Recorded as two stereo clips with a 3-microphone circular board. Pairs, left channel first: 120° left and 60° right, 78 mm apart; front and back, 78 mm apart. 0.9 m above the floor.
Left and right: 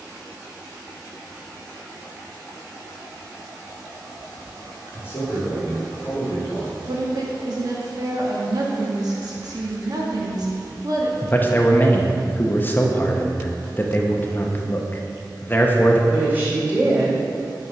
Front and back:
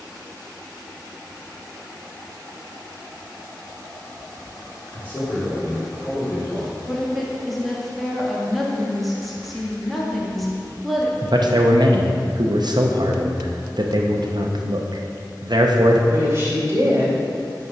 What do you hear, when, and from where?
4.9 s a man speaking: 65° left, 2.0 m
6.9 s a woman speaking: 90° right, 1.3 m
11.2 s a man speaking: straight behind, 0.6 m
16.1 s a woman speaking: 130° right, 2.5 m